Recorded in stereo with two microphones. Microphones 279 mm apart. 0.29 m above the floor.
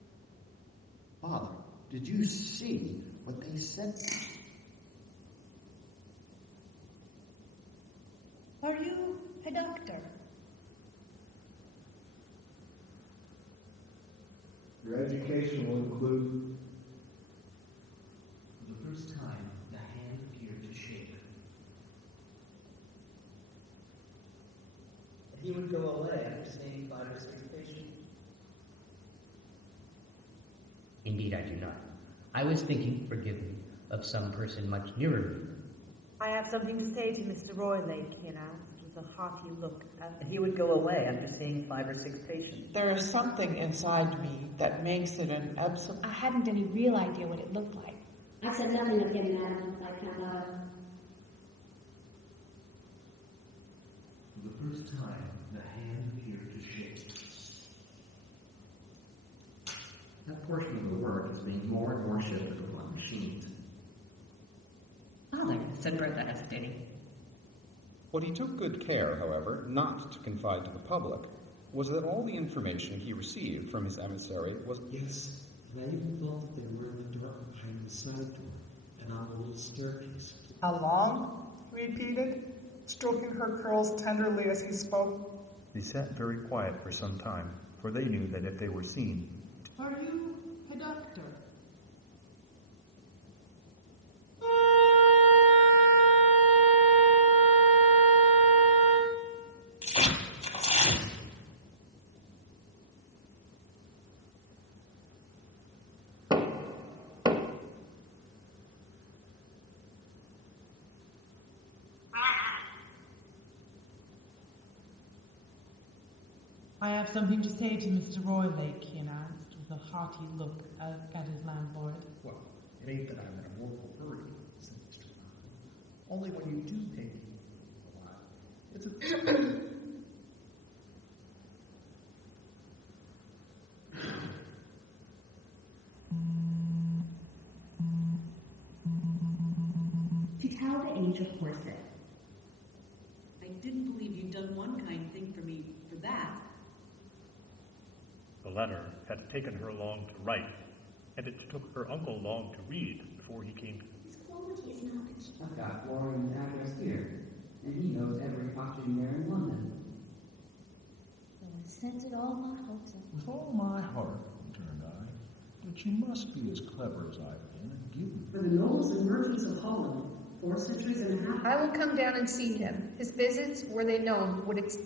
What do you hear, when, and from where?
1.2 s a man speaking: 30° left (ahead or behind), 1.9 m
4.0 s a crack: 50° left (ahead or behind), 4.5 m
8.6 s a woman speaking: 25° left (ahead or behind), 1.5 m
14.8 s a man speaking: 60° left (ahead or behind), 9 m
18.6 s a man speaking: 80° left, 8 m
25.3 s a man speaking: 40° left (ahead or behind), 8.5 m
31.1 s a man speaking: 35° right (ahead or behind), 1.0 m
36.2 s a woman speaking: 10° right (ahead or behind), 1.2 m
40.2 s a man speaking: 10° left (ahead or behind), 1.6 m
42.7 s a woman speaking: 25° right (ahead or behind), 1.1 m
46.0 s a woman speaking: 25° right (ahead or behind), 1.2 m
48.4 s a woman speaking: 25° left (ahead or behind), 7 m
54.4 s a man speaking: 65° left (ahead or behind), 6 m
57.0 s tape being pulled: 70° left (ahead or behind), 9.5 m
60.3 s a man speaking: 65° left (ahead or behind), 4.5 m
65.3 s a woman speaking: 45° left (ahead or behind), 2.0 m
68.1 s a man speaking: 20° right (ahead or behind), 0.9 m
74.9 s a man speaking: 25° left (ahead or behind), 4.5 m
80.6 s a woman speaking: 10° left (ahead or behind), 1.4 m
85.7 s a man speaking: 10° left (ahead or behind), 0.9 m
89.8 s a woman speaking: 15° left (ahead or behind), 2.5 m
94.4 s a violin: 75° left (ahead or behind), 7.5 m
99.8 s tearing paper: 20° left (ahead or behind), 1.3 m
106.3 s knocking: 15° right (ahead or behind), 0.8 m
112.1 s a cat meowing: 60° left (ahead or behind), 1.6 m
116.8 s a woman speaking: 20° right (ahead or behind), 1.3 m
122.2 s a man speaking: 35° left (ahead or behind), 1.5 m
129.0 s throat clearing: 35° right (ahead or behind), 1.2 m
133.9 s breathing: 50° left (ahead or behind), 5.5 m
135.9 s a phone buzzing: 10° right (ahead or behind), 0.7 m
140.4 s a woman speaking: 45° right (ahead or behind), 2.5 m
143.4 s a woman speaking: 35° left (ahead or behind), 2 m
148.4 s a man speaking: 5° left (ahead or behind), 0.9 m
154.0 s a woman speaking: 40° left (ahead or behind), 6 m
155.4 s a man speaking: 50° left (ahead or behind), 6 m
161.4 s a woman speaking: 35° left (ahead or behind), 1.6 m
163.1 s a man speaking: 20° left (ahead or behind), 1.7 m
168.3 s a woman speaking: 50° left (ahead or behind), 5.5 m
171.4 s a woman speaking: 10° right (ahead or behind), 1.2 m